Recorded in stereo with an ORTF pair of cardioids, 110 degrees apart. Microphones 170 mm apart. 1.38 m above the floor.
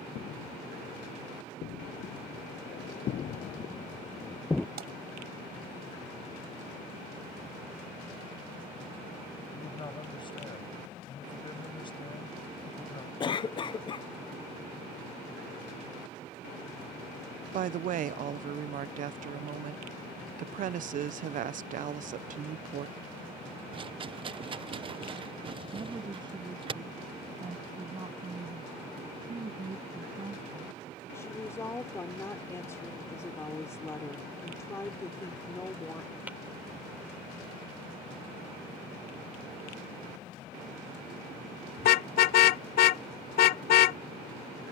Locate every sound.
0.1 s footsteps: 70° left; by 4.7 s 5° left
4.8 s a splash: 65° right
9.5 s a man speaking: 30° left
13.2 s a cough: 30° left
17.5 s a woman speaking: 55° right
23.7 s a rattle: 30° right
25.7 s a woman speaking: 25° right
31.1 s a woman speaking: 15° left
36.3 s tapping: 10° right
41.8 s a car horn: 70° left